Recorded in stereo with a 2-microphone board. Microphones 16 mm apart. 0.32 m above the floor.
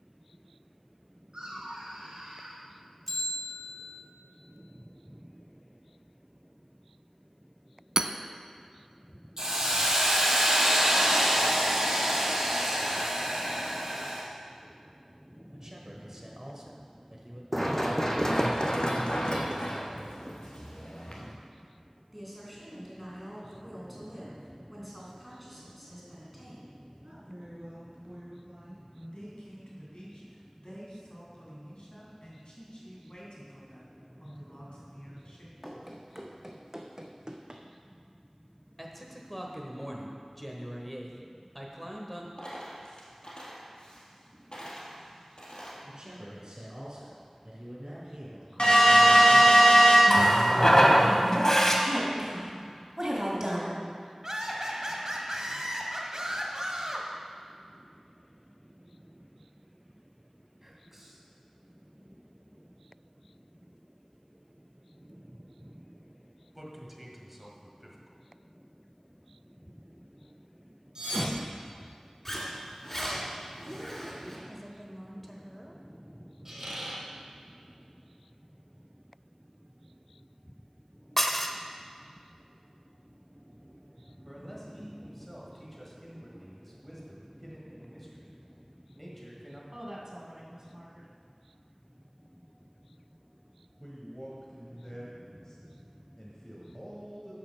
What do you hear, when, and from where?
1.3 s laughter: 65° right (ahead or behind), 3.5 m; by 2.6 s 70° right (ahead or behind), 4.5 m
3.1 s a bell: 20° left (ahead or behind), 1.6 m
8.0 s hammering: 50° right (ahead or behind), 0.5 m
9.4 s a hiss: 35° right (ahead or behind), 2.5 m
15.5 s a man speaking: 25° right (ahead or behind), 1.3 m
17.5 s running footsteps: 5° left (ahead or behind), 1.0 m; by 21.3 s 80° left, 2.0 m
22.1 s a woman speaking: 5° left (ahead or behind), 2.5 m
27.0 s a woman speaking: 75° right (ahead or behind), 3.5 m
28.9 s a man speaking: 65° left (ahead or behind), 3.5 m
35.6 s running footsteps: centre (ahead or behind), 1.8 m; by 37.6 s 70° right (ahead or behind), 1.2 m
38.8 s a man speaking: 15° left (ahead or behind), 1.1 m
42.4 s a dropped coin: 60° left (ahead or behind), 3 m
45.9 s a man speaking: 45° right (ahead or behind), 3.5 m
48.6 s an alarm: 65° left (ahead or behind), 2.5 m
50.1 s a running tap: 30° left (ahead or behind), 1.2 m
51.9 s a woman speaking: 35° right (ahead or behind), 2.0 m
54.2 s laughter: 35° right (ahead or behind), 1.7 m
60.6 s whispering: 15° right (ahead or behind), 2 m
66.5 s a man speaking: 5° right (ahead or behind), 1.4 m
71.0 s a thud: 50° right (ahead or behind), 3.5 m
72.2 s a zipper: 20° left (ahead or behind), 2.5 m
74.5 s a woman speaking: 5° left (ahead or behind), 1.1 m
76.5 s a squeak: 25° right (ahead or behind), 2 m
81.2 s dishes clattering: 15° left (ahead or behind), 0.6 m
84.2 s a man speaking: 10° left (ahead or behind), 1.8 m
89.7 s a woman speaking: 35° right (ahead or behind), 2 m
93.8 s a man speaking: 35° left (ahead or behind), 1.3 m